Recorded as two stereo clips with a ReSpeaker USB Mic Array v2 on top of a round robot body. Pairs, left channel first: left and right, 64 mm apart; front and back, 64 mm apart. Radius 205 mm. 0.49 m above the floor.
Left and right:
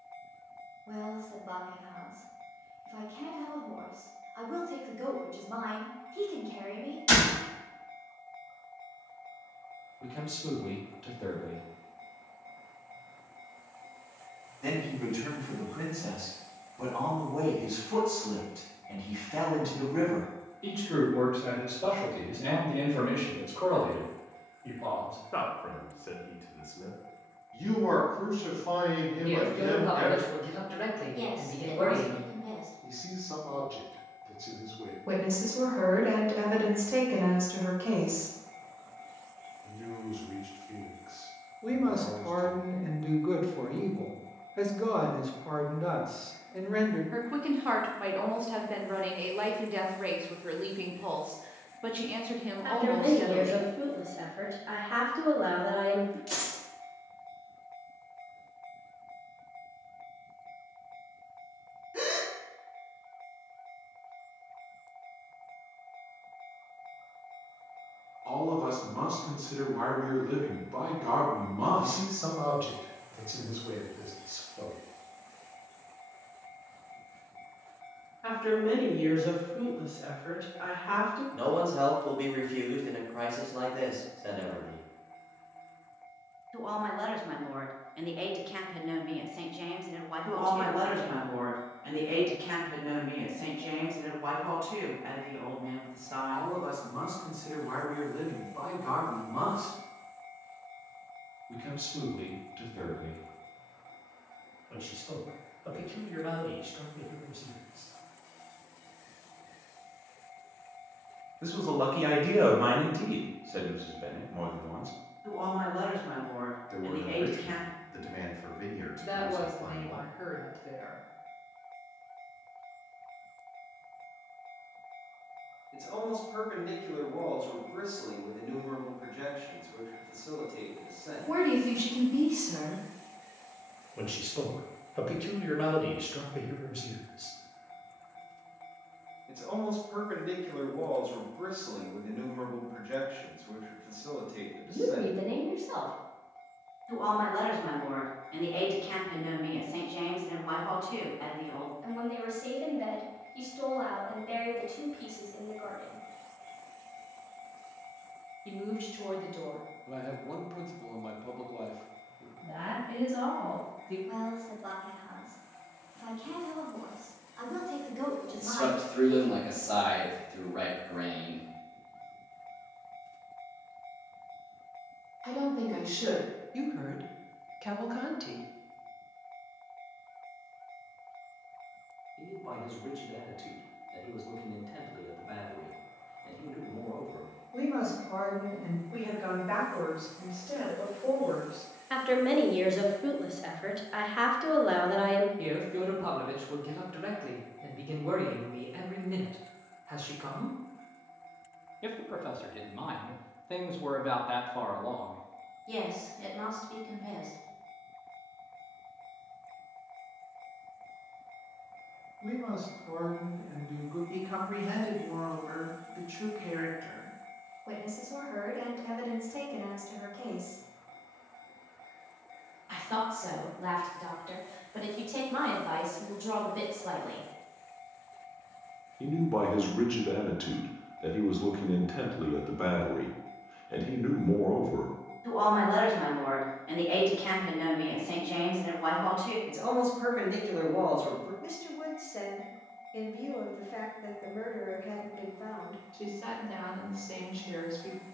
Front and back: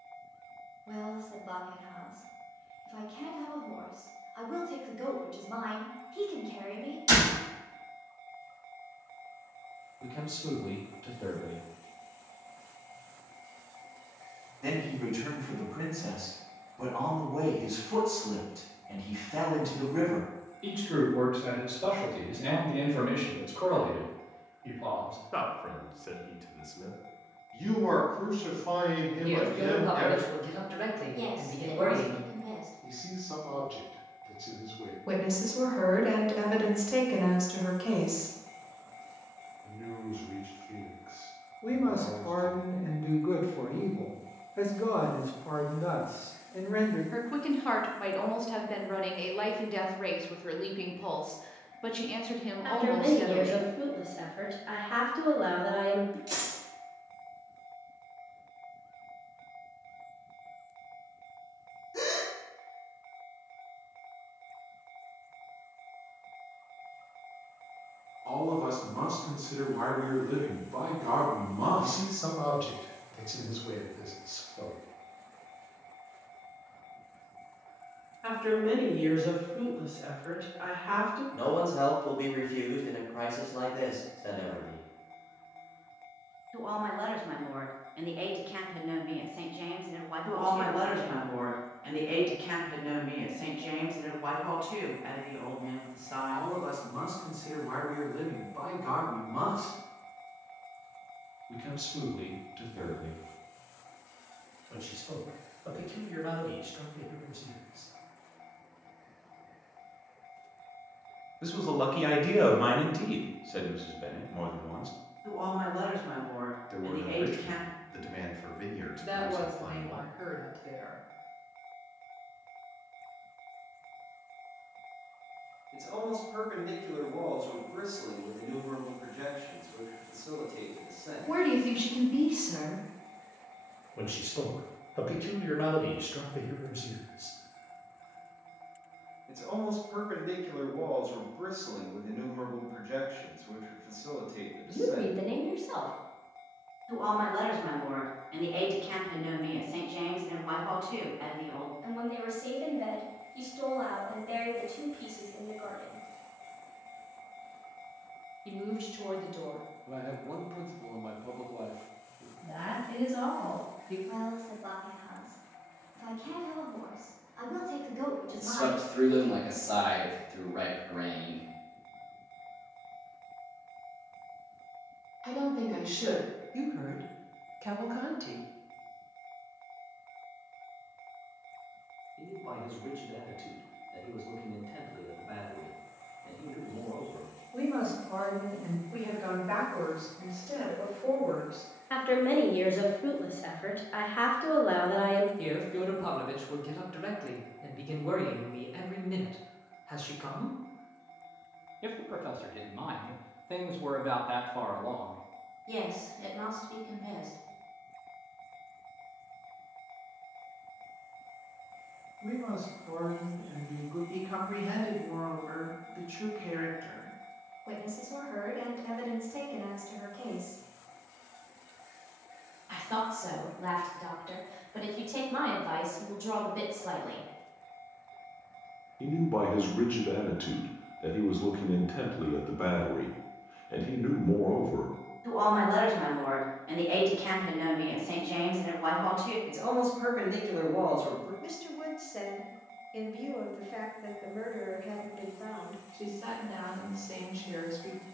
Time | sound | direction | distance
0.9 | a woman speaking | 105° right | 1.1 m
7.1 | a door slam | 165° left | 1.6 m
10.0 | a man speaking | straight behind | 1.8 m
14.6 | a man speaking | 155° left | 1.5 m
20.6 | a man speaking | 120° left | 1.9 m
25.3 | a man speaking | 85° left | 0.7 m
27.5 | a man speaking | 90° left | 1.1 m
29.2 | a man speaking | 145° left | 1.6 m
31.1 | a woman speaking | 175° right | 1.2 m
32.8 | a man speaking | 105° right | 1.3 m
35.1 | a woman speaking | 100° right | 1.0 m
39.6 | a man speaking | 175° right | 1.5 m
41.6 | a man speaking | 15° left | 0.7 m
47.1 | a woman speaking | 60° right | 0.7 m
52.6 | a woman speaking | 105° right | 1.3 m
56.3 | a dropped coin | 175° left | 1.4 m
61.9 | a gasp | 20° right | 0.6 m
68.2 | a man speaking | 160° right | 1.3 m
71.8 | a man speaking | 70° right | 0.9 m
78.2 | a woman speaking | 125° left | 1.5 m
81.3 | a man speaking | 25° right | 0.8 m
86.5 | a woman speaking | 160° right | 0.7 m
90.2 | a woman speaking | 115° right | 1.4 m
96.3 | a man speaking | 135° left | 1.8 m
101.5 | a man speaking | 95° right | 1.4 m
104.7 | a man speaking | 155° left | 2.0 m
111.4 | a man speaking | 75° right | 0.8 m
115.2 | a woman speaking | 170° right | 1.7 m
116.7 | a man speaking | 85° left | 0.9 m
119.0 | a woman speaking | 120° left | 0.8 m
125.7 | a man speaking | 155° left | 1.5 m
131.3 | a woman speaking | 115° right | 1.0 m
134.0 | a man speaking | 20° left | 0.8 m
139.3 | a man speaking | 150° right | 0.9 m
144.7 | a woman speaking | 90° right | 0.9 m
146.9 | a woman speaking | 130° left | 1.5 m
151.8 | a woman speaking | 155° left | 1.7 m
158.4 | a woman speaking | 125° left | 1.1 m
159.9 | a man speaking | 160° left | 0.7 m
162.4 | a woman speaking | 70° right | 1.1 m
164.1 | a woman speaking | 170° right | 1.2 m
168.3 | a man speaking | 155° left | 1.7 m
175.2 | a woman speaking | 115° right | 1.7 m
176.5 | a woman speaking | 165° right | 0.7 m
182.2 | a man speaking | straight behind | 1.3 m
187.5 | a man speaking | 120° left | 1.0 m
188.9 | a woman speaking | 155° left | 1.7 m
191.9 | a woman speaking | 15° right | 0.7 m
195.4 | a man speaking | 65° right | 0.7 m
201.8 | a man speaking | 145° left | 0.7 m
205.7 | a woman speaking | 160° left | 1.4 m
212.2 | a man speaking | 165° left | 1.4 m
214.1 | a woman speaking | 135° right | 1.0 m
217.7 | a woman speaking | 135° right | 1.0 m
222.7 | a woman speaking | 135° right | 1.3 m
229.0 | a man speaking | 30° left | 0.7 m
235.2 | a woman speaking | 140° left | 1.9 m
239.5 | a man speaking | 140° right | 1.0 m
241.4 | a woman speaking | 80° left | 0.8 m
245.9 | a woman speaking | 160° left | 1.8 m